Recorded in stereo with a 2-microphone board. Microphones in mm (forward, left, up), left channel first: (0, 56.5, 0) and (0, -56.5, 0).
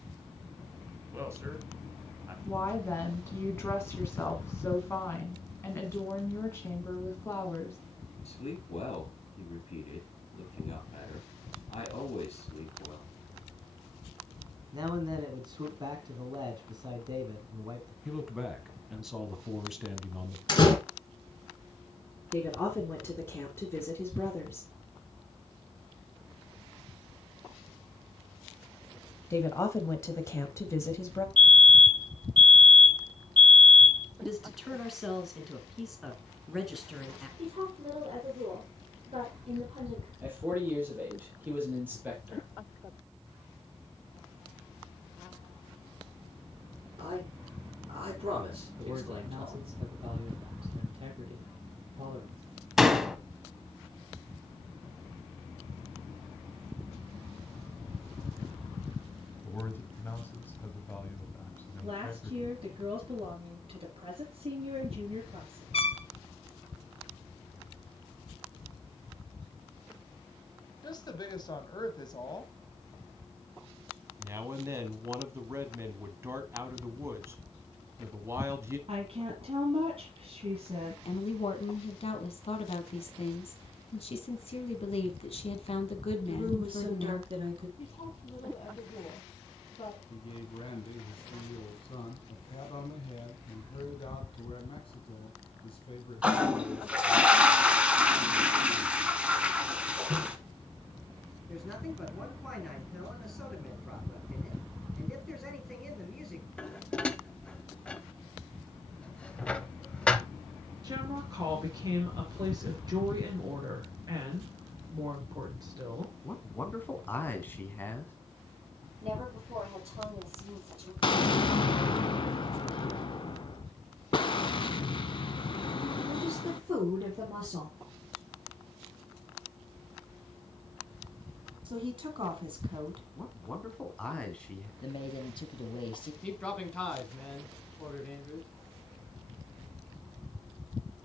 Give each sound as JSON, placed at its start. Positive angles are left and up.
{"t": 1.1, "sound": "a man speaking", "side_deg": -25, "distance_m": 1.9}
{"t": 2.5, "sound": "a woman speaking", "side_deg": 20, "distance_m": 2.5}
{"t": 8.2, "sound": "a man speaking", "side_deg": 70, "distance_m": 3.5}
{"t": 14.7, "sound": "a man speaking", "side_deg": -40, "distance_m": 1.8}
{"t": 18.1, "sound": "a man speaking", "side_deg": -5, "distance_m": 1.5}
{"t": 20.5, "sound": "a door slam", "side_deg": 40, "distance_m": 2.5}
{"t": 22.3, "sound": "a woman speaking", "side_deg": 20, "distance_m": 3.0}
{"t": 29.3, "sound": "a woman speaking", "side_deg": 25, "distance_m": 1.3}
{"t": 31.4, "sound": "a fire alarm", "side_deg": -50, "distance_m": 3.0}
{"t": 34.2, "sound": "a man speaking", "side_deg": 0, "distance_m": 2.5}
{"t": 37.4, "sound": "a woman speaking", "side_deg": -65, "distance_m": 3.0}
{"t": 40.2, "sound": "a man speaking", "side_deg": -20, "distance_m": 5.0}
{"t": 47.0, "sound": "a man speaking", "side_deg": -60, "distance_m": 5.5}
{"t": 48.8, "sound": "a man speaking", "side_deg": -55, "distance_m": 5.0}
{"t": 52.8, "sound": "a door slam", "side_deg": -5, "distance_m": 0.9}
{"t": 59.4, "sound": "a man speaking", "side_deg": 20, "distance_m": 1.7}
{"t": 61.8, "sound": "a woman speaking", "side_deg": -55, "distance_m": 5.5}
{"t": 65.7, "sound": "a trumpet", "side_deg": 60, "distance_m": 1.5}
{"t": 70.8, "sound": "a woman speaking", "side_deg": 40, "distance_m": 1.5}
{"t": 74.2, "sound": "a man speaking", "side_deg": -25, "distance_m": 1.5}
{"t": 78.9, "sound": "a woman speaking", "side_deg": -60, "distance_m": 2.0}
{"t": 81.0, "sound": "a woman speaking", "side_deg": 60, "distance_m": 1.9}
{"t": 86.3, "sound": "a woman speaking", "side_deg": -50, "distance_m": 3.0}
{"t": 87.8, "sound": "a woman speaking", "side_deg": 55, "distance_m": 1.9}
{"t": 90.1, "sound": "a man speaking", "side_deg": 55, "distance_m": 2.0}
{"t": 96.2, "sound": "a toilet flushing", "side_deg": -10, "distance_m": 1.0}
{"t": 101.5, "sound": "a man speaking", "side_deg": 0, "distance_m": 5.5}
{"t": 106.6, "sound": "dishes clattering", "side_deg": 10, "distance_m": 0.7}
{"t": 110.8, "sound": "a woman speaking", "side_deg": -35, "distance_m": 3.5}
{"t": 116.2, "sound": "a man speaking", "side_deg": 20, "distance_m": 1.8}
{"t": 119.0, "sound": "a woman speaking", "side_deg": -60, "distance_m": 5.5}
{"t": 121.0, "sound": "an explosion", "side_deg": 45, "distance_m": 0.6}
{"t": 126.1, "sound": "a woman speaking", "side_deg": -35, "distance_m": 3.5}
{"t": 131.7, "sound": "a woman speaking", "side_deg": -50, "distance_m": 2.0}
{"t": 133.2, "sound": "a man speaking", "side_deg": 10, "distance_m": 1.7}
{"t": 134.8, "sound": "a man speaking", "side_deg": 45, "distance_m": 1.5}
{"t": 136.2, "sound": "a man speaking", "side_deg": 10, "distance_m": 2.0}